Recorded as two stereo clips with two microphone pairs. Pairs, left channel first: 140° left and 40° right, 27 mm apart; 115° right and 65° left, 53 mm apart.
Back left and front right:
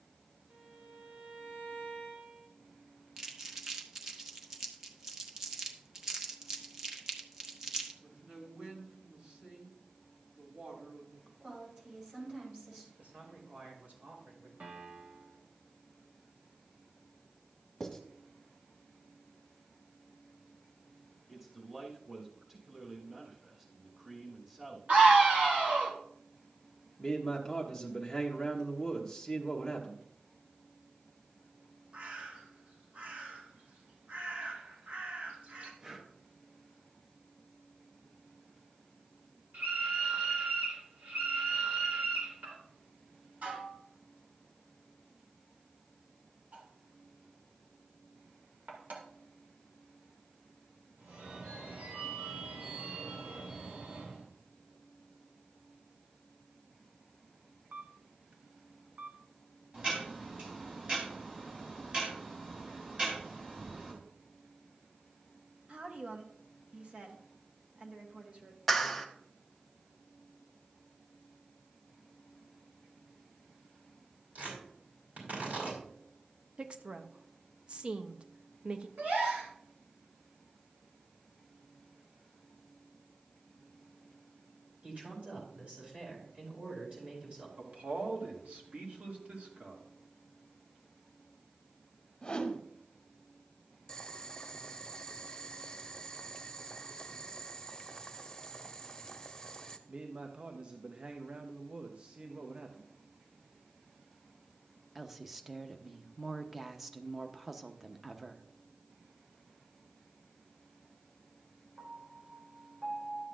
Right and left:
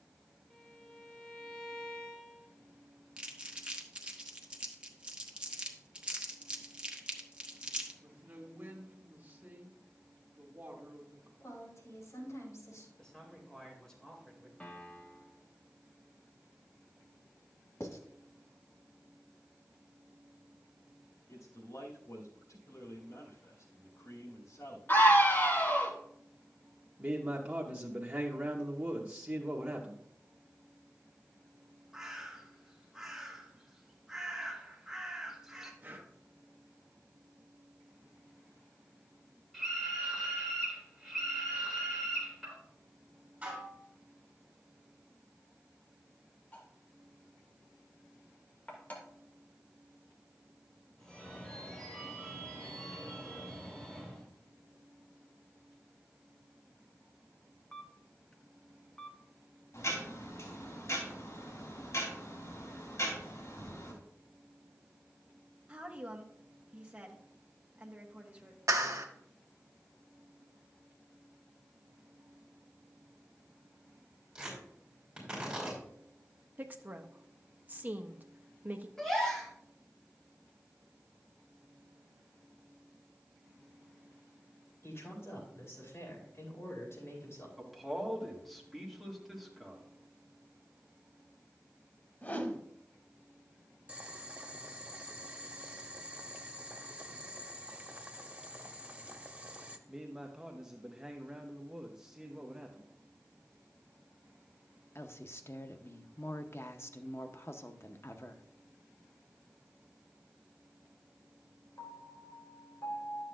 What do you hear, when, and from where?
0.5 s a violin: 35° right, 2.5 m
3.2 s crumpling: 15° left, 1.0 m
8.0 s a man speaking: 15° left, 2.5 m
11.4 s a woman speaking: 85° right, 4.5 m
13.0 s a man speaking: 35° right, 3 m
14.6 s a piano: 50° right, 1.3 m
17.8 s writing: 135° right, 1.3 m
21.3 s a man speaking: 105° right, 2.5 m
24.9 s a scream: 70° right, 2.5 m
27.0 s a man speaking: 70° left, 0.9 m
31.9 s a bird: 15° right, 1.3 m
35.8 s breathing: 25° left, 0.9 m
39.5 s a scream: 25° right, 3 m
43.4 s dishes clattering: straight ahead, 4 m
46.5 s cutlery clinking: 55° right, 1.8 m
51.0 s a phone ringing: 40° right, 3 m
57.7 s a camera shutter: 40° right, 0.9 m
59.7 s ticking: 85° right, 3 m
65.7 s a woman speaking: straight ahead, 1.3 m
68.7 s a clap: 55° left, 0.9 m
74.3 s tearing paper: 15° right, 4 m
76.6 s a woman speaking: 10° left, 0.7 m
79.0 s a gasp: 30° right, 2.5 m
84.8 s a man speaking: 80° right, 4.5 m
87.6 s a man speaking: 25° right, 1.8 m
92.2 s a whoosh: 165° right, 0.9 m
93.9 s boiling: 105° left, 0.7 m
99.9 s a man speaking: 10° right, 0.7 m
105.0 s a woman speaking: 115° right, 0.7 m
111.8 s a piano: 100° right, 2 m